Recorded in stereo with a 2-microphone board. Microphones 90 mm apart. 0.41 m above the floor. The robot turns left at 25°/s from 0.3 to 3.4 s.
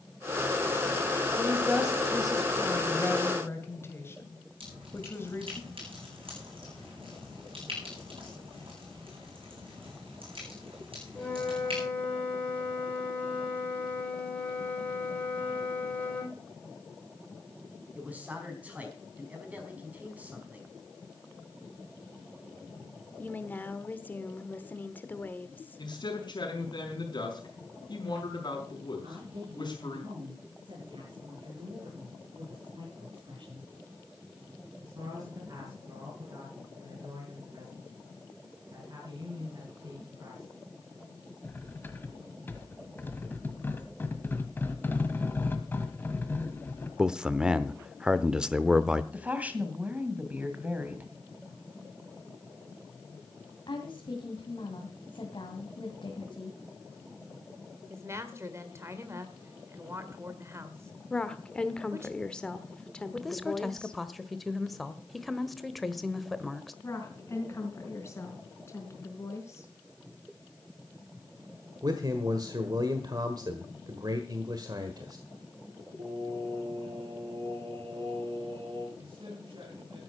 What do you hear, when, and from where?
1.4 s a woman speaking: 160° right, 2.5 m; by 5.6 s 150° left, 2.5 m
4.6 s dripping: 80° right, 9.5 m
11.2 s a flute: 15° left (ahead or behind), 3.5 m
17.9 s a man speaking: 15° right (ahead or behind), 4.5 m
23.2 s a woman speaking: 20° left (ahead or behind), 1.1 m
25.8 s a man speaking: 55° left (ahead or behind), 5 m
29.0 s a woman speaking: 70° right (ahead or behind), 6.5 m
34.8 s a man speaking: 50° right (ahead or behind), 5 m
41.4 s cutlery clinking: 25° left (ahead or behind), 1.4 m
47.0 s a man speaking: 10° right (ahead or behind), 0.7 m
49.1 s a woman speaking: 15° right (ahead or behind), 2 m
53.7 s a woman speaking: 60° left (ahead or behind), 2.5 m
57.9 s a woman speaking: 30° right (ahead or behind), 1.7 m
61.1 s a woman speaking: 10° left (ahead or behind), 1.2 m
63.1 s a woman speaking: centre (ahead or behind), 1.3 m
66.8 s a woman speaking: 30° left (ahead or behind), 4 m
71.8 s a man speaking: 50° right (ahead or behind), 1.4 m
76.0 s singing: 75° right (ahead or behind), 7 m
79.0 s a man speaking: 75° right (ahead or behind), 5 m